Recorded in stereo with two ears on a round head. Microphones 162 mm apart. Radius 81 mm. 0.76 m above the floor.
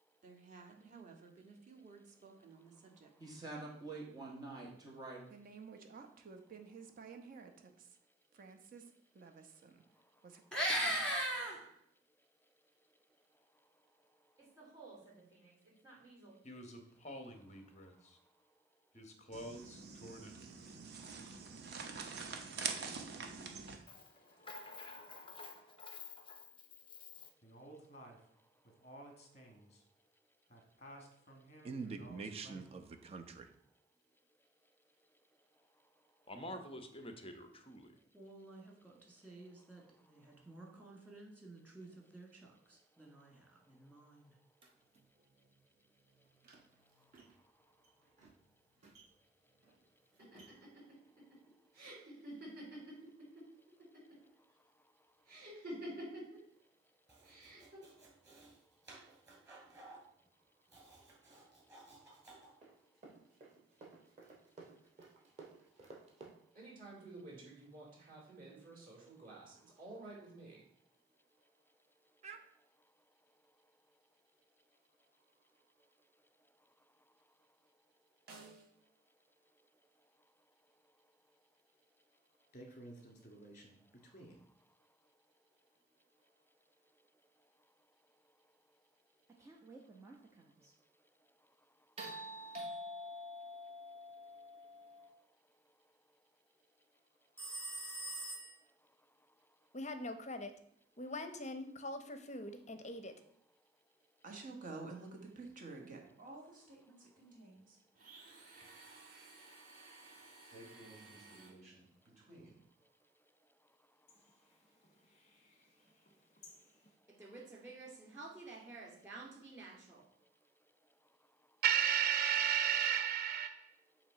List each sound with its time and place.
0.2 s a woman speaking: 40° right (ahead or behind), 1.3 m
3.2 s a woman speaking: 20° right (ahead or behind), 1.6 m
5.3 s a woman speaking: 50° right (ahead or behind), 0.8 m
10.5 s a scream: 5° left (ahead or behind), 1.6 m
14.4 s a woman speaking: 20° right (ahead or behind), 2.5 m
16.4 s a man speaking: 40° left (ahead or behind), 1.0 m
19.3 s crumpling: 60° right (ahead or behind), 1.0 m
23.9 s a rattle: 30° left (ahead or behind), 0.7 m
27.4 s a man speaking: 40° left (ahead or behind), 1.5 m
31.6 s a man speaking: 30° right (ahead or behind), 0.6 m
36.3 s a man speaking: 30° left (ahead or behind), 0.7 m
38.1 s a woman speaking: 10° right (ahead or behind), 1.7 m
44.6 s footsteps: 30° right (ahead or behind), 1.2 m; by 50.6 s 35° right (ahead or behind), 3.5 m
50.2 s laughter: 60° right (ahead or behind), 4 m
57.1 s chopping: 20° right (ahead or behind), 2.5 m
62.6 s running footsteps: 45° right (ahead or behind), 3.5 m; by 66.3 s 35° right (ahead or behind), 1.4 m
66.5 s a man speaking: 50° right (ahead or behind), 3 m
72.2 s a child speaking: 35° right (ahead or behind), 0.8 m
78.3 s a snare drum: 60° right (ahead or behind), 2.5 m
82.5 s a man speaking: 45° left (ahead or behind), 1.8 m
89.3 s a woman speaking: 15° right (ahead or behind), 0.8 m
92.0 s a doorbell: 30° right (ahead or behind), 1.3 m
97.4 s a phone ringing: 10° right (ahead or behind), 1.6 m
99.7 s a woman speaking: 40° left (ahead or behind), 0.6 m
104.2 s a woman speaking: 45° right (ahead or behind), 1.4 m
106.1 s a woman speaking: 45° right (ahead or behind), 2.5 m
108.0 s a blender: 50° right (ahead or behind), 2.0 m
110.5 s a man speaking: 40° right (ahead or behind), 4 m
114.1 s a bird: 35° left (ahead or behind), 1.0 m
117.1 s a woman speaking: 15° right (ahead or behind), 2.5 m
121.6 s an alarm: 55° right (ahead or behind), 0.5 m